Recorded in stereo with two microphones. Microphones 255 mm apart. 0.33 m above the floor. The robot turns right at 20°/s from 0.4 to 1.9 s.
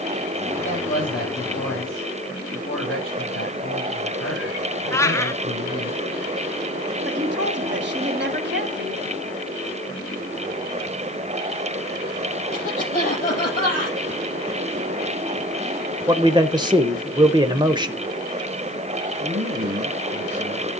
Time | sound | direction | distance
0.6 | a man speaking | 25° left (ahead or behind) | 9.5 m
4.9 | a cat meowing | 10° left (ahead or behind) | 0.8 m
7.0 | a woman speaking | 45° right (ahead or behind) | 2 m
12.5 | a cough | 35° left (ahead or behind) | 9 m
16.1 | a man speaking | 15° right (ahead or behind) | 0.8 m
19.2 | a man speaking | 25° right (ahead or behind) | 2.5 m